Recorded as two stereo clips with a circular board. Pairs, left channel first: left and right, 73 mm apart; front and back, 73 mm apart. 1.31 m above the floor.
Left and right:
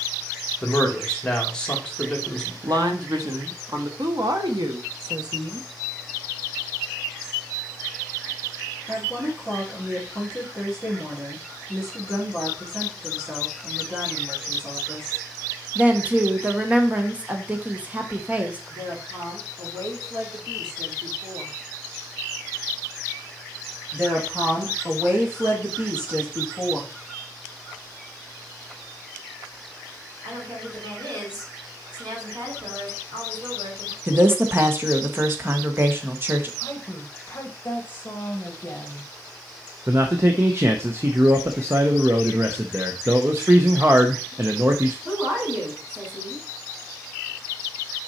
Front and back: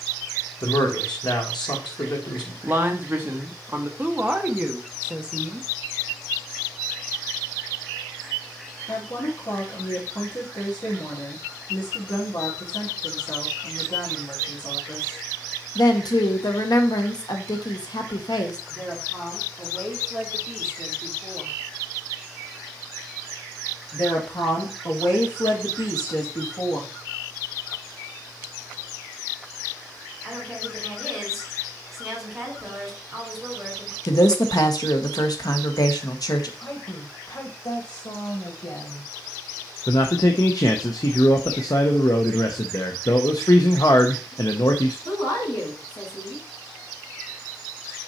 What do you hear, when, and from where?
0.6 s a man speaking: 15° left, 2 m
2.6 s a woman speaking: 115° right, 1.6 m
4.0 s a woman speaking: 110° right, 1.1 m
8.9 s a woman speaking: 20° right, 3 m
15.8 s a woman speaking: 20° right, 1.3 m
18.7 s a woman speaking: 75° right, 3.5 m
23.9 s a woman speaking: 30° right, 2.5 m
30.2 s a woman speaking: 90° right, 4.5 m
34.1 s a woman speaking: 30° right, 1.2 m
36.6 s a woman speaking: 30° left, 2 m
39.9 s a man speaking: 35° right, 0.7 m
45.0 s a woman speaking: 15° right, 4 m